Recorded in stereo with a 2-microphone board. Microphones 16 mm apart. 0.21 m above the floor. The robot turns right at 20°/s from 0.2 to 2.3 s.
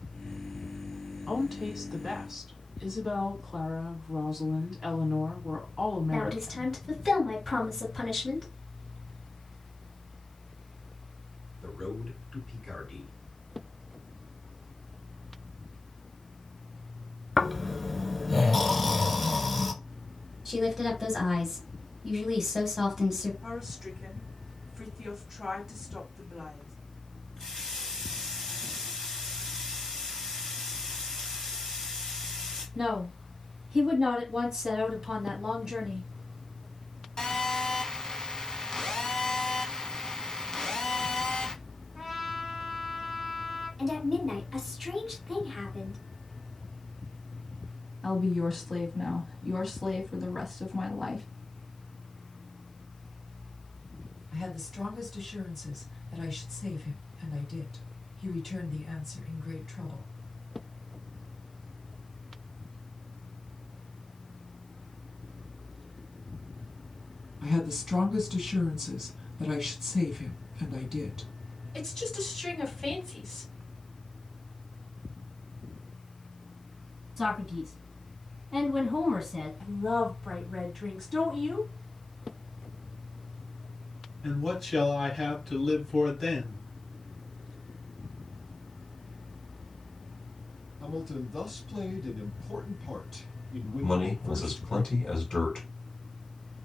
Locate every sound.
1.3 s a woman speaking: 10° right (ahead or behind), 1.4 m; by 6.7 s 25° right (ahead or behind), 1.4 m
6.1 s a woman speaking: 5° left (ahead or behind), 1.9 m
11.6 s a man speaking: 35° left (ahead or behind), 1.7 m
17.4 s snoring: 20° left (ahead or behind), 0.6 m
20.4 s a woman speaking: 20° right (ahead or behind), 1.0 m
23.4 s a woman speaking: 25° right (ahead or behind), 1.4 m
27.4 s a running tap: 45° left (ahead or behind), 1.3 m
32.8 s a woman speaking: 35° right (ahead or behind), 1.4 m
37.2 s a phone buzzing: 45° left (ahead or behind), 0.5 m
42.0 s a trumpet: 5° right (ahead or behind), 1.1 m
43.8 s a woman speaking: 5° right (ahead or behind), 1.7 m
48.0 s a woman speaking: centre (ahead or behind), 1.1 m
54.3 s a woman speaking: 10° left (ahead or behind), 1.7 m
67.4 s a woman speaking: 20° right (ahead or behind), 1.0 m
71.7 s a woman speaking: 35° left (ahead or behind), 1.8 m
77.2 s a man speaking: 5° right (ahead or behind), 1.0 m
79.6 s a woman speaking: 30° left (ahead or behind), 1.8 m
84.2 s a man speaking: 20° left (ahead or behind), 1.5 m
90.8 s a man speaking: 5° left (ahead or behind), 1.1 m
93.8 s a man speaking: 45° left (ahead or behind), 1.6 m